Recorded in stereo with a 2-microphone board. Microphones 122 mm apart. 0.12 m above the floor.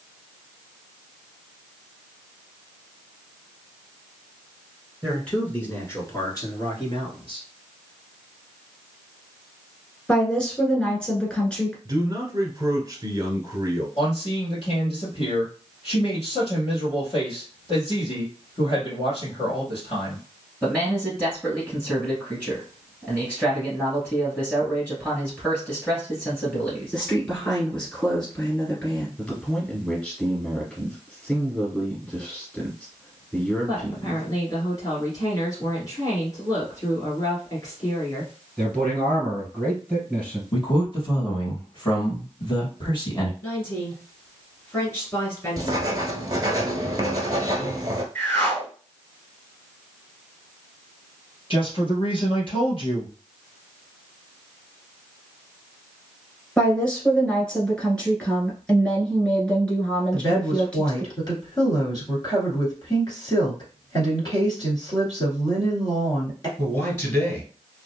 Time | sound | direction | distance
5.0 | a man speaking | 5° left (ahead or behind) | 1.2 m
10.1 | a woman speaking | 10° left (ahead or behind) | 1.3 m
11.8 | a man speaking | 30° right (ahead or behind) | 1.4 m
14.0 | a man speaking | 45° left (ahead or behind) | 1.9 m
20.6 | a man speaking | 10° left (ahead or behind) | 1.7 m
26.9 | a woman speaking | 10° left (ahead or behind) | 1.9 m
29.2 | a man speaking | 10° left (ahead or behind) | 1.8 m
33.7 | a woman speaking | 30° left (ahead or behind) | 1.8 m
38.6 | a man speaking | 10° left (ahead or behind) | 2 m
40.5 | a man speaking | 40° left (ahead or behind) | 2.0 m
43.4 | a woman speaking | 20° left (ahead or behind) | 1.9 m
45.6 | writing | 35° right (ahead or behind) | 0.9 m
48.1 | a whoosh | 15° left (ahead or behind) | 2.0 m
51.5 | a man speaking | 45° left (ahead or behind) | 1.8 m
56.6 | a woman speaking | 10° left (ahead or behind) | 1.3 m
60.1 | a woman speaking | 35° left (ahead or behind) | 1.6 m
66.6 | a man speaking | 20° left (ahead or behind) | 1.8 m